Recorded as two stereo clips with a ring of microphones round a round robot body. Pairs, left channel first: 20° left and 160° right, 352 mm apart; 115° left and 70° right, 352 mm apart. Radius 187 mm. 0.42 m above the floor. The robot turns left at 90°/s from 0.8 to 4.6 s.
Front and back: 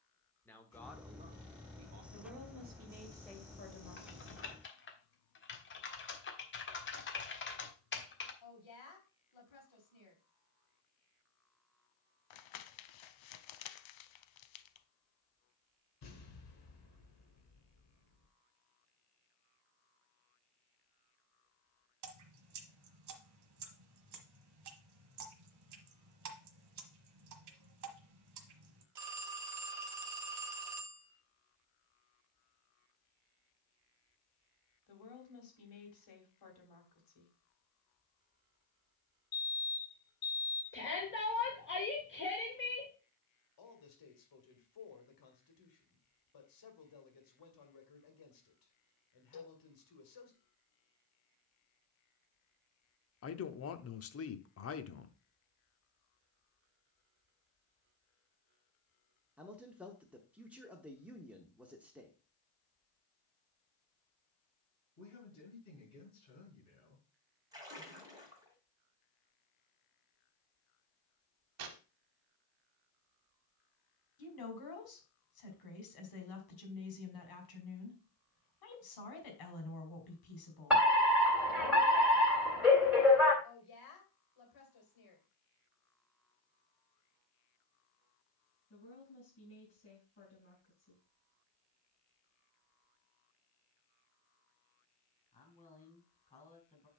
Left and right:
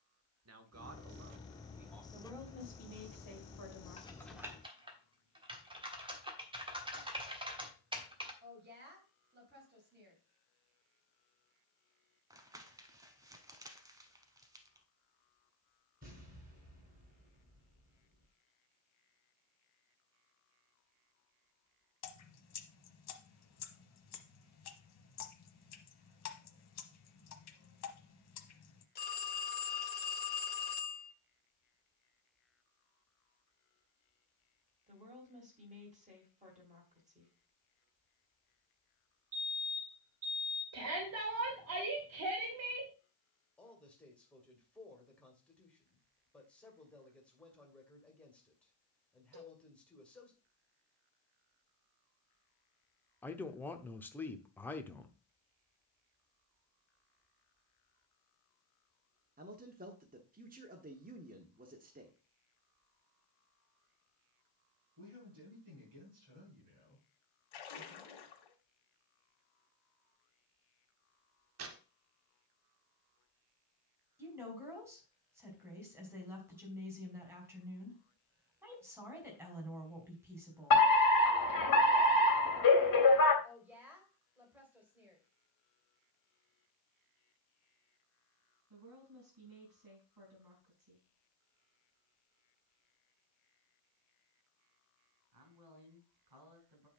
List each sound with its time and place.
0.5 s a man speaking: 60° right, 1.2 m; by 2.0 s 170° right, 1.2 m
2.1 s a woman speaking: 145° right, 2 m; by 4.5 s 5° left, 2 m
4.0 s typing on a keyboard: 55° left, 1.5 m; by 8.3 s straight ahead, 1.5 m
8.4 s a woman speaking: 5° right, 3.5 m
12.3 s crumpling: 15° left, 0.7 m
16.0 s an explosion: straight ahead, 3.5 m
22.0 s dripping: 160° left, 1.1 m
28.9 s a phone ringing: 175° left, 1.4 m
34.9 s a woman speaking: straight ahead, 3 m
39.3 s a fire alarm: straight ahead, 4 m
40.7 s a shout: 30° right, 2.5 m
43.6 s a man speaking: 25° left, 2.5 m
49.3 s a cowbell: 15° right, 6 m
53.2 s a man speaking: 30° left, 0.9 m
59.4 s a man speaking: 75° right, 1.1 m
65.0 s a man speaking: 15° right, 6 m
67.5 s a splash: 125° left, 2 m
71.6 s tearing paper: 125° right, 1.0 m
74.2 s a woman speaking: 15° left, 3 m
80.7 s a fire alarm: 115° left, 3 m
83.4 s a woman speaking: 15° left, 2.5 m
88.7 s a woman speaking: 35° right, 6 m
95.3 s a man speaking: 45° right, 3.5 m